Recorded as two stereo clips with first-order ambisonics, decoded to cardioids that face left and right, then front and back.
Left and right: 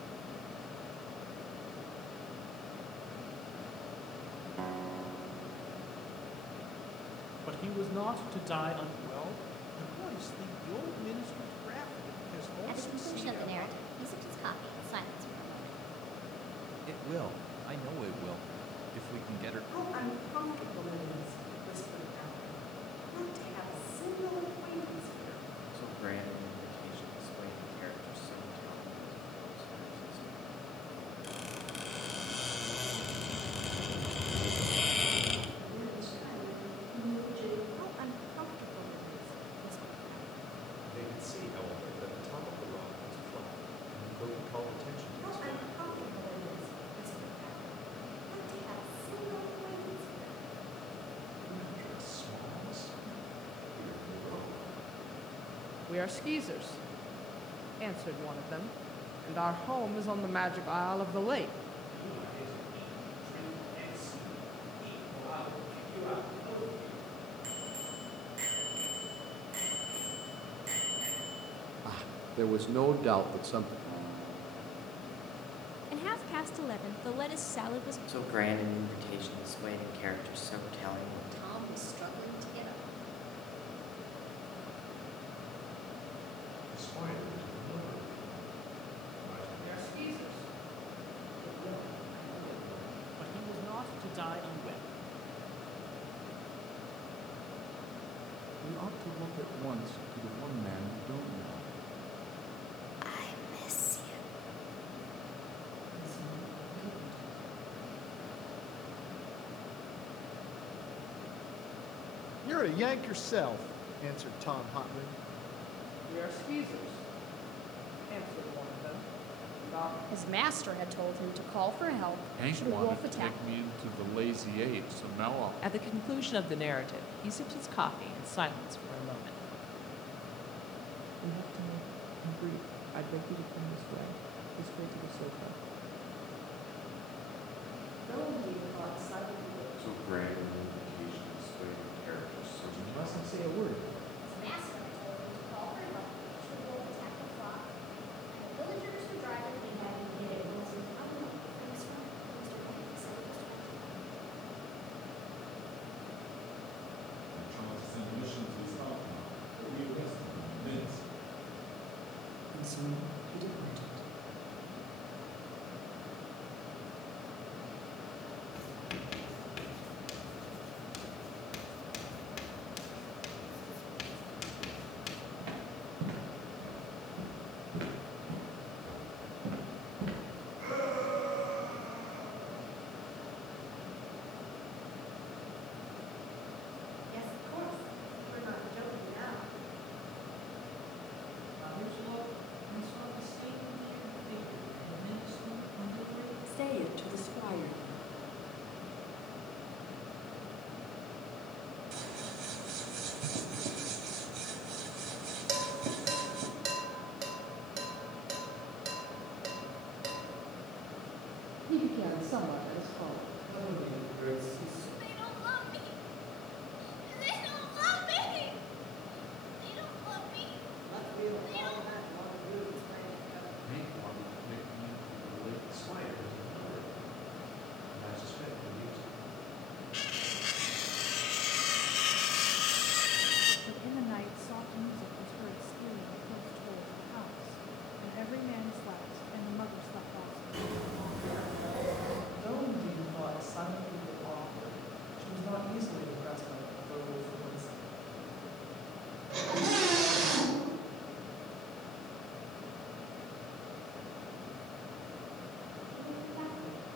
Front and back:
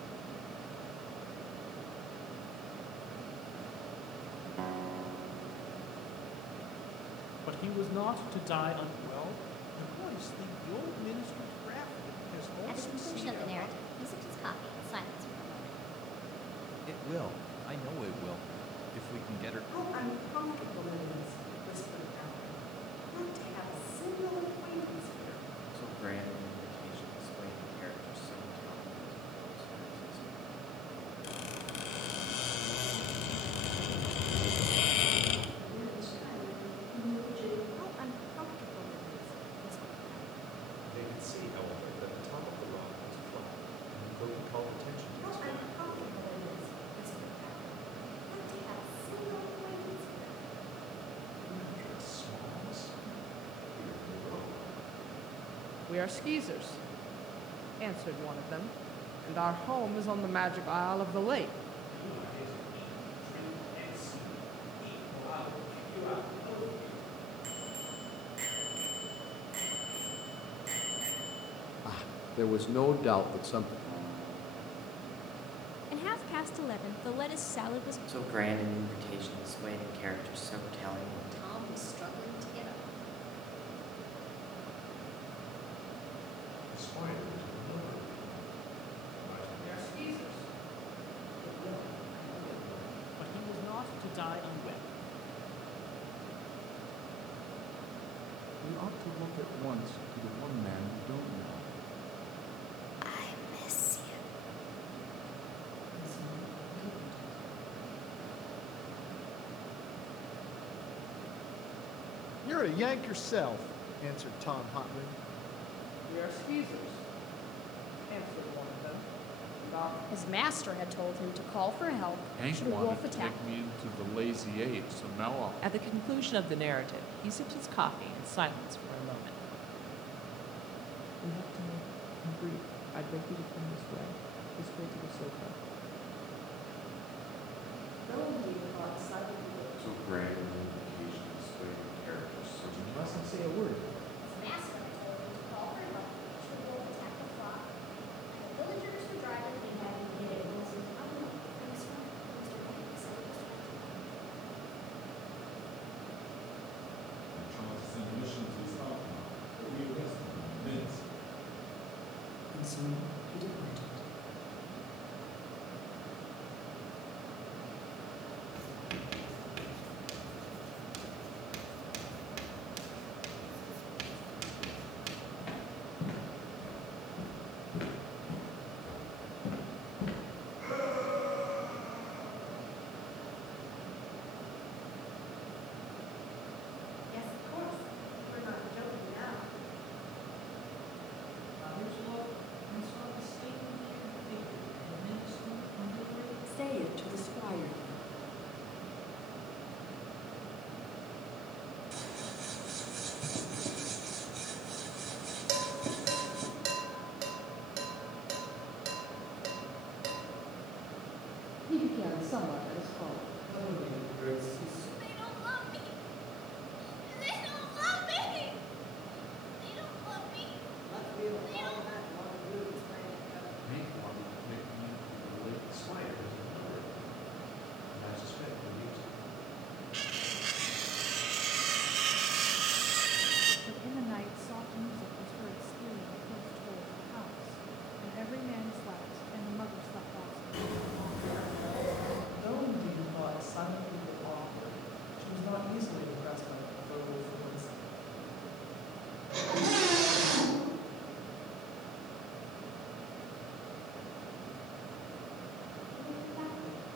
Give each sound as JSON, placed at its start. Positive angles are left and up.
{"t": 4.6, "sound": "a guitar", "azimuth_deg": -145, "distance_m": 1.0}
{"t": 7.5, "sound": "a man speaking", "azimuth_deg": 5, "distance_m": 1.5}
{"t": 9.0, "sound": "a man speaking", "azimuth_deg": 30, "distance_m": 1.2}
{"t": 12.7, "sound": "a woman speaking", "azimuth_deg": -85, "distance_m": 1.3}
{"t": 16.9, "sound": "a man speaking", "azimuth_deg": -105, "distance_m": 0.5}
{"t": 19.7, "sound": "a woman speaking", "azimuth_deg": 40, "distance_m": 4.5}
{"t": 25.7, "sound": "a man speaking", "azimuth_deg": 65, "distance_m": 2.0}
{"t": 31.2, "sound": "a squeak", "azimuth_deg": 10, "distance_m": 1.3}
{"t": 35.5, "sound": "a woman speaking", "azimuth_deg": -110, "distance_m": 9.0}
{"t": 37.8, "sound": "a woman speaking", "azimuth_deg": -110, "distance_m": 0.8}
{"t": 40.9, "sound": "a man speaking", "azimuth_deg": -175, "distance_m": 3.5}
{"t": 45.2, "sound": "a woman speaking", "azimuth_deg": -150, "distance_m": 4.5}
{"t": 51.5, "sound": "a man speaking", "azimuth_deg": -125, "distance_m": 3.5}
{"t": 55.9, "sound": "a woman speaking", "azimuth_deg": -175, "distance_m": 0.5}
{"t": 61.9, "sound": "a man speaking", "azimuth_deg": -20, "distance_m": 5.0}
{"t": 67.4, "sound": "a bicycle bell", "azimuth_deg": -120, "distance_m": 4.5}
{"t": 71.8, "sound": "a man speaking", "azimuth_deg": -50, "distance_m": 0.7}
{"t": 73.8, "sound": "a guitar", "azimuth_deg": -105, "distance_m": 7.5}
{"t": 75.9, "sound": "a woman speaking", "azimuth_deg": 35, "distance_m": 0.5}
{"t": 78.1, "sound": "a man speaking", "azimuth_deg": 110, "distance_m": 1.7}
{"t": 81.3, "sound": "a woman speaking", "azimuth_deg": -110, "distance_m": 2.5}
{"t": 86.7, "sound": "a man speaking", "azimuth_deg": 15, "distance_m": 4.5}
{"t": 89.6, "sound": "a woman speaking", "azimuth_deg": -90, "distance_m": 7.0}
{"t": 91.4, "sound": "a man speaking", "azimuth_deg": -105, "distance_m": 8.5}
{"t": 93.2, "sound": "a man speaking", "azimuth_deg": -30, "distance_m": 1.1}
{"t": 98.6, "sound": "a man speaking", "azimuth_deg": -155, "distance_m": 1.2}
{"t": 103.0, "sound": "whispering", "azimuth_deg": 30, "distance_m": 1.5}
{"t": 106.0, "sound": "a woman speaking", "azimuth_deg": -165, "distance_m": 5.0}
{"t": 112.5, "sound": "a man speaking", "azimuth_deg": 50, "distance_m": 0.6}
{"t": 116.1, "sound": "a woman speaking", "azimuth_deg": 30, "distance_m": 1.5}
{"t": 120.1, "sound": "a woman speaking", "azimuth_deg": -60, "distance_m": 0.8}
{"t": 122.4, "sound": "a man speaking", "azimuth_deg": -110, "distance_m": 0.9}
{"t": 125.6, "sound": "a woman speaking", "azimuth_deg": 155, "distance_m": 0.7}
{"t": 131.2, "sound": "a woman speaking", "azimuth_deg": -80, "distance_m": 0.7}
{"t": 138.0, "sound": "a woman speaking", "azimuth_deg": -155, "distance_m": 3.0}
{"t": 139.8, "sound": "a man speaking", "azimuth_deg": 50, "distance_m": 1.8}
{"t": 142.6, "sound": "a man speaking", "azimuth_deg": -135, "distance_m": 1.4}
{"t": 144.2, "sound": "a woman speaking", "azimuth_deg": 0, "distance_m": 5.0}
{"t": 149.6, "sound": "a woman speaking", "azimuth_deg": -65, "distance_m": 5.0}
{"t": 151.0, "sound": "a woman speaking", "azimuth_deg": -105, "distance_m": 4.0}
{"t": 157.3, "sound": "a man speaking", "azimuth_deg": -95, "distance_m": 5.5}
{"t": 162.5, "sound": "a woman speaking", "azimuth_deg": -65, "distance_m": 3.0}
{"t": 168.6, "sound": "writing", "azimuth_deg": 150, "distance_m": 2.0}
{"t": 175.4, "sound": "footsteps", "azimuth_deg": -75, "distance_m": 6.0}
{"t": 180.6, "sound": "a shout", "azimuth_deg": -100, "distance_m": 8.0}
{"t": 187.1, "sound": "a woman speaking", "azimuth_deg": -50, "distance_m": 6.0}
{"t": 191.4, "sound": "a man speaking", "azimuth_deg": -110, "distance_m": 9.0}
{"t": 196.5, "sound": "a woman speaking", "azimuth_deg": 65, "distance_m": 2.0}
{"t": 201.9, "sound": "scissors", "azimuth_deg": -120, "distance_m": 1.5}
{"t": 205.5, "sound": "dishes clattering", "azimuth_deg": -140, "distance_m": 4.0}
{"t": 211.7, "sound": "a woman speaking", "azimuth_deg": -95, "distance_m": 1.6}
{"t": 213.5, "sound": "a man speaking", "azimuth_deg": -120, "distance_m": 5.5}
{"t": 215.0, "sound": "crying", "azimuth_deg": 90, "distance_m": 2.0}
{"t": 220.8, "sound": "a man speaking", "azimuth_deg": -95, "distance_m": 3.5}
{"t": 223.7, "sound": "a man speaking", "azimuth_deg": 30, "distance_m": 2.5}
{"t": 225.7, "sound": "a man speaking", "azimuth_deg": -15, "distance_m": 3.5}
{"t": 229.9, "sound": "cutlery clinking", "azimuth_deg": 130, "distance_m": 1.0}
{"t": 233.7, "sound": "a woman speaking", "azimuth_deg": 90, "distance_m": 0.9}
{"t": 240.5, "sound": "a zipper", "azimuth_deg": -25, "distance_m": 6.5}
{"t": 242.3, "sound": "a woman speaking", "azimuth_deg": 0, "distance_m": 4.5}
{"t": 249.3, "sound": "a scream", "azimuth_deg": -140, "distance_m": 3.5}
{"t": 255.9, "sound": "a woman speaking", "azimuth_deg": -110, "distance_m": 8.5}